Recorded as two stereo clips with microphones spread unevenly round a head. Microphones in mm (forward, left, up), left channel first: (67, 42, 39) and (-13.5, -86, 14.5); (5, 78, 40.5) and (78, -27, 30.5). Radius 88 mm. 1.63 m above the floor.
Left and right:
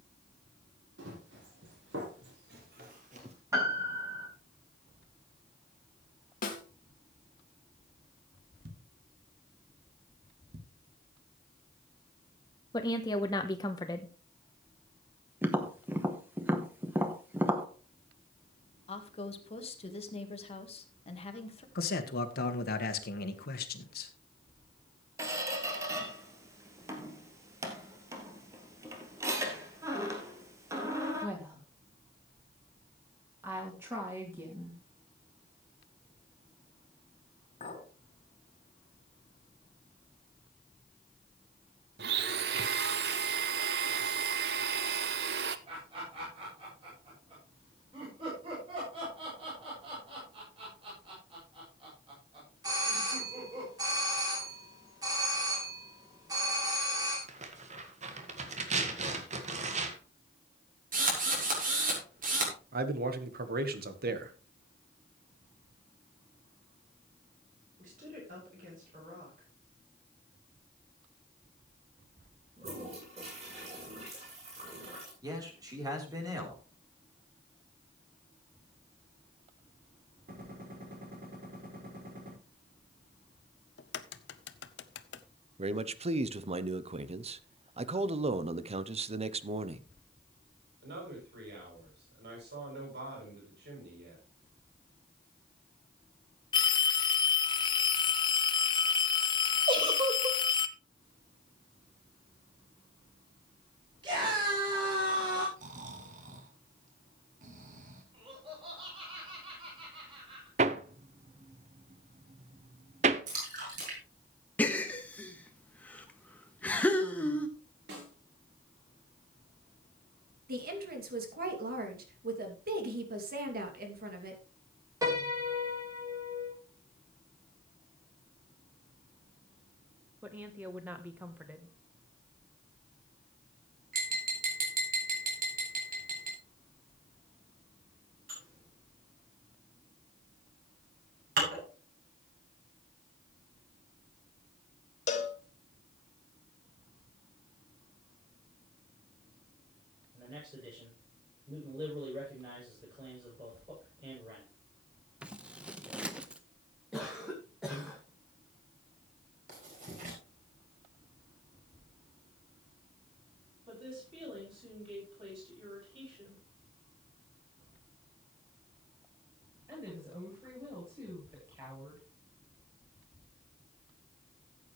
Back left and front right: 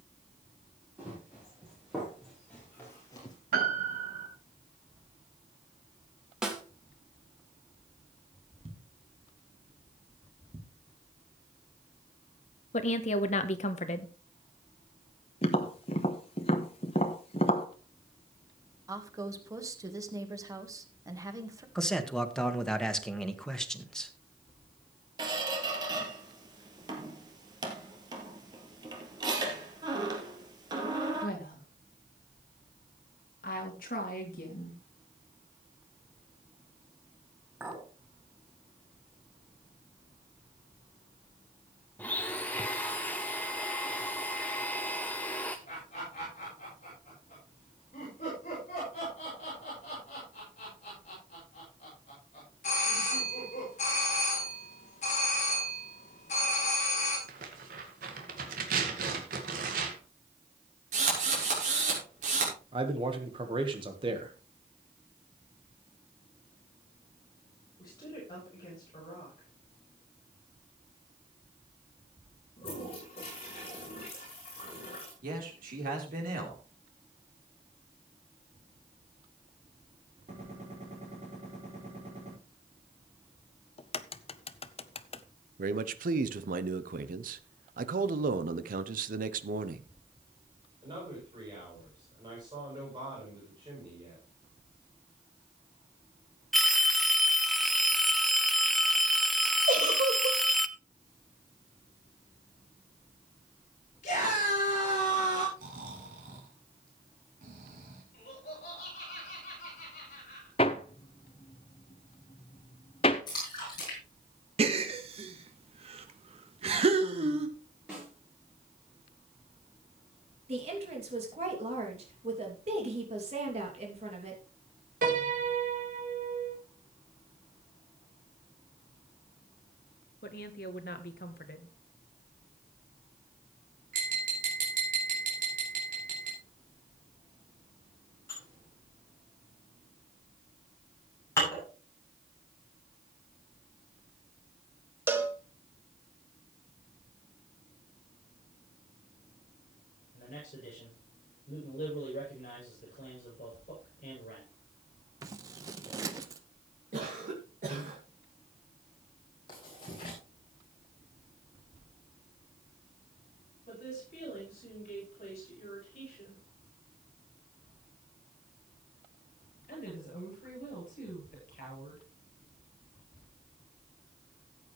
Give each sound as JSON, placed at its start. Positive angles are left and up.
{"t": 1.0, "sound": "running footsteps", "azimuth_deg": -135, "distance_m": 4.5}
{"t": 3.5, "sound": "a piano", "azimuth_deg": -50, "distance_m": 4.5}
{"t": 6.4, "sound": "a snare drum", "azimuth_deg": 30, "distance_m": 2.0}
{"t": 8.7, "sound": "a thud", "azimuth_deg": -115, "distance_m": 1.6}
{"t": 12.7, "sound": "a woman speaking", "azimuth_deg": 115, "distance_m": 0.9}
{"t": 15.4, "sound": "tapping", "azimuth_deg": 150, "distance_m": 0.8}
{"t": 18.9, "sound": "a woman speaking", "azimuth_deg": 10, "distance_m": 2.0}
{"t": 21.8, "sound": "a man speaking", "azimuth_deg": 40, "distance_m": 1.6}
{"t": 25.2, "sound": "a squeak", "azimuth_deg": -60, "distance_m": 1.7}
{"t": 31.2, "sound": "a woman speaking", "azimuth_deg": 160, "distance_m": 2.5}
{"t": 37.6, "sound": "a clink", "azimuth_deg": 20, "distance_m": 4.0}
{"t": 42.0, "sound": "a blender", "azimuth_deg": -155, "distance_m": 0.7}
{"t": 45.7, "sound": "laughter", "azimuth_deg": 175, "distance_m": 6.5}
{"t": 52.6, "sound": "a doorbell", "azimuth_deg": 170, "distance_m": 3.5}
{"t": 57.3, "sound": "tearing paper", "azimuth_deg": -80, "distance_m": 1.9}
{"t": 60.9, "sound": "a drill", "azimuth_deg": -95, "distance_m": 5.0}
{"t": 62.7, "sound": "a man speaking", "azimuth_deg": -110, "distance_m": 1.5}
{"t": 67.8, "sound": "a woman speaking", "azimuth_deg": -170, "distance_m": 7.5}
{"t": 72.6, "sound": "a toilet flushing", "azimuth_deg": 180, "distance_m": 9.0}
{"t": 75.2, "sound": "a man speaking", "azimuth_deg": -55, "distance_m": 4.0}
{"t": 80.3, "sound": "a gunshot", "azimuth_deg": -105, "distance_m": 5.5}
{"t": 83.8, "sound": "a crack", "azimuth_deg": 80, "distance_m": 0.6}
{"t": 85.6, "sound": "a man speaking", "azimuth_deg": -75, "distance_m": 0.8}
{"t": 90.8, "sound": "a man speaking", "azimuth_deg": -120, "distance_m": 6.5}
{"t": 96.5, "sound": "a phone ringing", "azimuth_deg": 45, "distance_m": 0.6}
{"t": 99.7, "sound": "a giggle", "azimuth_deg": -70, "distance_m": 1.8}
{"t": 104.0, "sound": "a scream", "azimuth_deg": 170, "distance_m": 6.0}
{"t": 105.6, "sound": "snoring", "azimuth_deg": -90, "distance_m": 2.5}
{"t": 108.1, "sound": "laughter", "azimuth_deg": 175, "distance_m": 6.5}
{"t": 110.6, "sound": "hammering", "azimuth_deg": -175, "distance_m": 0.6}
{"t": 113.3, "sound": "a splash", "azimuth_deg": -170, "distance_m": 6.0}
{"t": 114.6, "sound": "a gasp", "azimuth_deg": -20, "distance_m": 1.4}
{"t": 117.9, "sound": "a snare drum", "azimuth_deg": -140, "distance_m": 8.0}
{"t": 120.5, "sound": "a woman speaking", "azimuth_deg": -105, "distance_m": 3.0}
{"t": 125.0, "sound": "a piano", "azimuth_deg": -55, "distance_m": 4.0}
{"t": 130.2, "sound": "a woman speaking", "azimuth_deg": 155, "distance_m": 1.2}
{"t": 133.9, "sound": "tapping", "azimuth_deg": -95, "distance_m": 4.0}
{"t": 138.3, "sound": "dishes clattering", "azimuth_deg": -160, "distance_m": 9.0}
{"t": 145.1, "sound": "a cowbell", "azimuth_deg": 20, "distance_m": 1.2}
{"t": 150.1, "sound": "a man speaking", "azimuth_deg": 170, "distance_m": 8.0}
{"t": 155.2, "sound": "scissors", "azimuth_deg": -30, "distance_m": 0.7}
{"t": 156.9, "sound": "a cough", "azimuth_deg": -35, "distance_m": 2.5}
{"t": 159.5, "sound": "writing", "azimuth_deg": -175, "distance_m": 4.5}
{"t": 163.7, "sound": "a woman speaking", "azimuth_deg": 175, "distance_m": 8.0}
{"t": 169.7, "sound": "a woman speaking", "azimuth_deg": 165, "distance_m": 9.0}